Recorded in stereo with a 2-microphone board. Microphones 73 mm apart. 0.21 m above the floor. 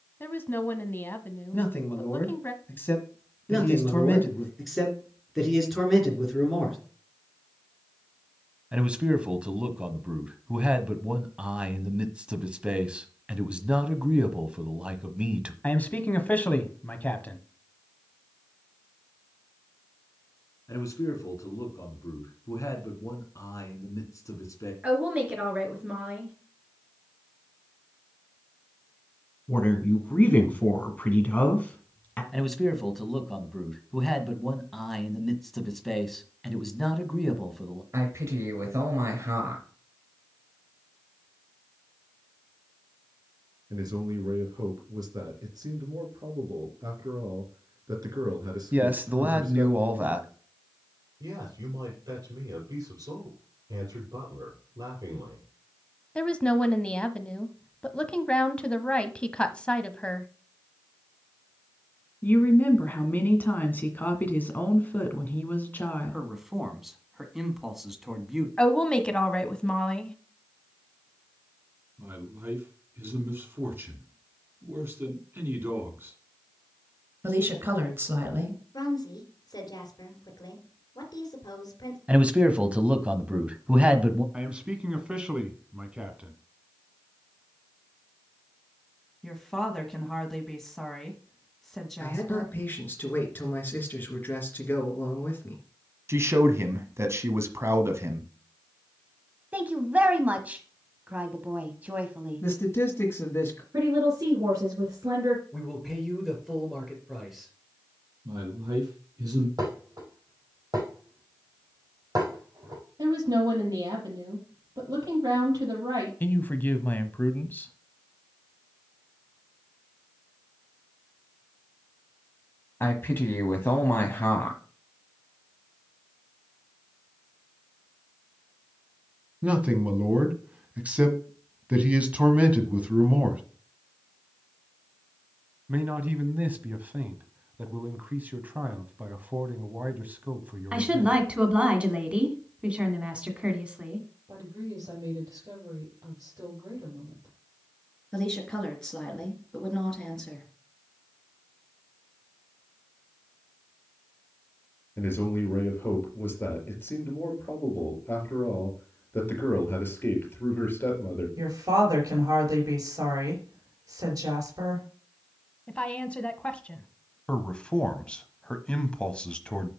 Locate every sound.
0.2 s a woman speaking: 30° left (ahead or behind), 1.2 m
1.5 s a man speaking: 30° left (ahead or behind), 1.8 m
3.5 s a man speaking: centre (ahead or behind), 3.5 m
8.7 s a man speaking: 15° right (ahead or behind), 1.0 m
15.6 s a man speaking: 20° left (ahead or behind), 1.1 m
20.7 s a man speaking: 50° left (ahead or behind), 2.5 m
24.8 s a woman speaking: 20° right (ahead or behind), 3.5 m
29.5 s a woman speaking: 20° left (ahead or behind), 1.6 m
32.3 s a man speaking: 5° left (ahead or behind), 1.4 m
37.9 s a man speaking: 50° right (ahead or behind), 3.5 m
43.7 s a man speaking: 60° right (ahead or behind), 3 m
48.7 s a man speaking: 25° right (ahead or behind), 1.1 m
51.2 s a man speaking: 60° right (ahead or behind), 5 m
56.1 s a woman speaking: 15° left (ahead or behind), 1.0 m
62.2 s a woman speaking: 25° left (ahead or behind), 1.9 m
66.1 s a man speaking: 5° right (ahead or behind), 1.5 m
68.6 s a woman speaking: 10° left (ahead or behind), 1.2 m
72.0 s a man speaking: 35° right (ahead or behind), 2.5 m
77.2 s a woman speaking: 35° right (ahead or behind), 2.5 m
78.7 s a woman speaking: 60° left (ahead or behind), 3 m
82.1 s a man speaking: 20° right (ahead or behind), 1.0 m
84.3 s a man speaking: 15° right (ahead or behind), 1.5 m
89.2 s a woman speaking: centre (ahead or behind), 1.4 m
92.0 s a man speaking: 25° left (ahead or behind), 3 m
96.1 s a man speaking: 40° right (ahead or behind), 1.2 m
99.5 s a woman speaking: 20° right (ahead or behind), 1.1 m
102.4 s a man speaking: 35° left (ahead or behind), 1.9 m
103.7 s a woman speaking: 55° right (ahead or behind), 3 m
105.5 s a man speaking: centre (ahead or behind), 3.5 m
108.2 s a man speaking: 60° right (ahead or behind), 2 m
109.6 s dishes clattering: 60° right (ahead or behind), 5 m
113.0 s a woman speaking: 65° right (ahead or behind), 5 m
116.2 s a man speaking: 25° left (ahead or behind), 1.0 m
122.8 s a man speaking: 30° left (ahead or behind), 1.1 m
129.4 s a man speaking: 20° right (ahead or behind), 1.5 m
135.7 s a man speaking: 25° right (ahead or behind), 1.1 m
140.7 s a woman speaking: 15° right (ahead or behind), 2 m
144.3 s a woman speaking: 55° right (ahead or behind), 5 m
148.1 s a woman speaking: 10° left (ahead or behind), 3.5 m
155.0 s a man speaking: 25° left (ahead or behind), 4 m
161.4 s a woman speaking: 60° right (ahead or behind), 4.5 m
165.7 s a woman speaking: 15° left (ahead or behind), 1.2 m
167.3 s a man speaking: 15° left (ahead or behind), 1.0 m